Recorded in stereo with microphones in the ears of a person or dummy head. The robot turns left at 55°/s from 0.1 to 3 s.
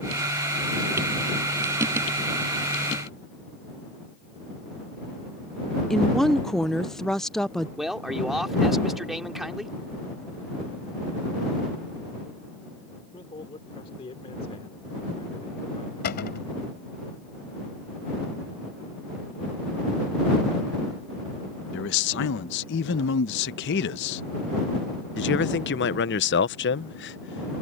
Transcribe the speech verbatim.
In one corner, thrust up a... Well, are you off? Asked Mister Damon kindly. Hold with thrust the advance hand. There is silence even among the cicadas. Did you ever think you might run yourself, Jim?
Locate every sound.
5.9 s a woman speaking: 5° right (ahead or behind)
7.8 s a man speaking: centre (ahead or behind)
13.1 s a man speaking: 35° left (ahead or behind)
16.0 s a cupboard door: 55° left (ahead or behind)
21.7 s a man speaking: 60° left (ahead or behind)
25.2 s a man speaking: 50° left (ahead or behind)